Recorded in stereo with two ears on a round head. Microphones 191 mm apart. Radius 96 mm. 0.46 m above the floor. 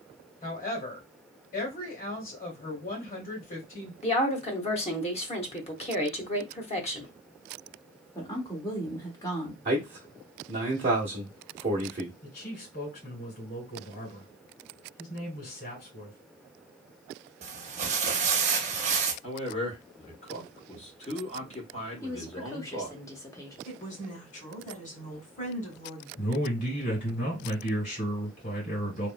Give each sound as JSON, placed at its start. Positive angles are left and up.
{"t": 0.4, "sound": "a woman speaking", "side_deg": 40, "distance_m": 1.9}
{"t": 4.0, "sound": "a woman speaking", "side_deg": 30, "distance_m": 0.8}
{"t": 8.2, "sound": "a woman speaking", "side_deg": 15, "distance_m": 1.2}
{"t": 9.7, "sound": "a man speaking", "side_deg": -30, "distance_m": 0.9}
{"t": 12.2, "sound": "a man speaking", "side_deg": 45, "distance_m": 1.7}
{"t": 17.4, "sound": "crumpling", "side_deg": -30, "distance_m": 0.6}
{"t": 19.2, "sound": "a man speaking", "side_deg": 30, "distance_m": 1.5}
{"t": 22.0, "sound": "a woman speaking", "side_deg": 15, "distance_m": 0.8}
{"t": 23.6, "sound": "a woman speaking", "side_deg": 35, "distance_m": 1.5}
{"t": 26.2, "sound": "a man speaking", "side_deg": 40, "distance_m": 2.0}